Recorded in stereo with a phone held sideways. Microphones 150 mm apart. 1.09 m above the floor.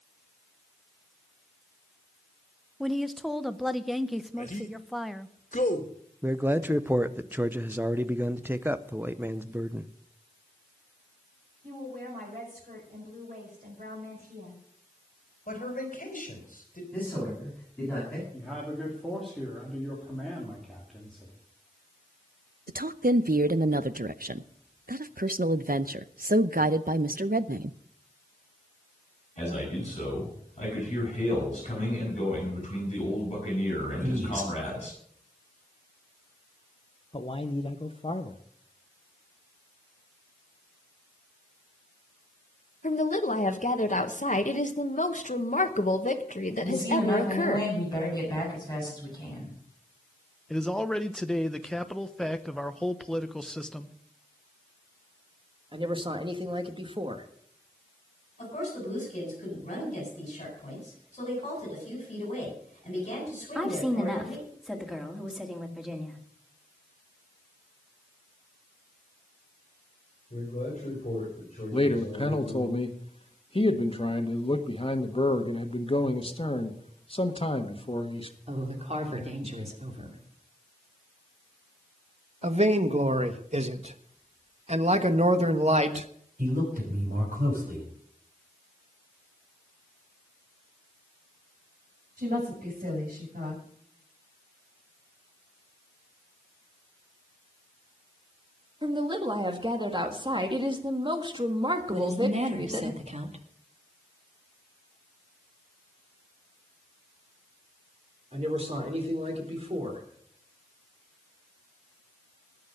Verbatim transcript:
When he is told a bloody Yankee smokes at your fire. Go! We are glad to report that Georgia has already begun to take up the white man's burden. He will wear my red skirt and blue waist and brown mantilla. But her vacations... This, however, did not... You have a good force here under your command, my captain said. The talk then veered in another direction, that of personal adventure, so guided by Mister Redmayne. As I did so, I could hear hails coming and going between the old buccaneer and his comrades. But why need I go farther? From the little I have gathered outside, it is the most remarkable victory that has ever occurred. We better get back as fast as we can. It is already today the capital fact of our whole political system. I never saw anything like it before. Of course, the Blueskins couldn't run against these sharp points, so they halted a few feet away and began to swing. I've seen enough, said the girl who was sitting with Virginia. We're glad to report that Georgia... Later, Pennell told me he had been trying to look behind the berg and had been going astern some time before he... Oh, the Carver danger was over. A vain glory, is it? And like a northern light... He looked at me more closely. She mustn't be silly, she thought. From the little I have gathered outside, it is the most remarkable victory, said the Count. I never saw anything like it before.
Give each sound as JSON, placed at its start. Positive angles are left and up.
{"t": 2.8, "sound": "a woman speaking", "side_deg": 0, "distance_m": 0.8}
{"t": 4.4, "sound": "a man speaking", "side_deg": 55, "distance_m": 2.0}
{"t": 6.2, "sound": "a man speaking", "side_deg": -15, "distance_m": 0.6}
{"t": 11.6, "sound": "a woman speaking", "side_deg": -55, "distance_m": 7.0}
{"t": 15.5, "sound": "a man speaking", "side_deg": 65, "distance_m": 4.0}
{"t": 16.9, "sound": "a man speaking", "side_deg": 10, "distance_m": 7.5}
{"t": 18.3, "sound": "a man speaking", "side_deg": 0, "distance_m": 3.0}
{"t": 22.7, "sound": "a woman speaking", "side_deg": -75, "distance_m": 0.6}
{"t": 29.4, "sound": "a man speaking", "side_deg": 45, "distance_m": 9.5}
{"t": 34.0, "sound": "a man speaking", "side_deg": -65, "distance_m": 4.5}
{"t": 37.1, "sound": "a man speaking", "side_deg": 35, "distance_m": 0.8}
{"t": 42.8, "sound": "a woman speaking", "side_deg": 55, "distance_m": 1.3}
{"t": 46.6, "sound": "a woman speaking", "side_deg": 25, "distance_m": 8.0}
{"t": 50.5, "sound": "a man speaking", "side_deg": 5, "distance_m": 0.8}
{"t": 55.7, "sound": "a man speaking", "side_deg": -35, "distance_m": 1.4}
{"t": 58.4, "sound": "a woman speaking", "side_deg": 45, "distance_m": 8.5}
{"t": 63.5, "sound": "a woman speaking", "side_deg": 0, "distance_m": 2.5}
{"t": 70.3, "sound": "a man speaking", "side_deg": 50, "distance_m": 6.0}
{"t": 71.7, "sound": "a man speaking", "side_deg": 40, "distance_m": 1.5}
{"t": 78.5, "sound": "a woman speaking", "side_deg": -45, "distance_m": 3.0}
{"t": 82.4, "sound": "a man speaking", "side_deg": -45, "distance_m": 1.2}
{"t": 86.4, "sound": "a man speaking", "side_deg": -70, "distance_m": 7.0}
{"t": 92.2, "sound": "a woman speaking", "side_deg": -70, "distance_m": 7.0}
{"t": 98.8, "sound": "a woman speaking", "side_deg": -30, "distance_m": 1.7}
{"t": 101.9, "sound": "a woman speaking", "side_deg": -45, "distance_m": 1.8}
{"t": 108.3, "sound": "a man speaking", "side_deg": -40, "distance_m": 4.0}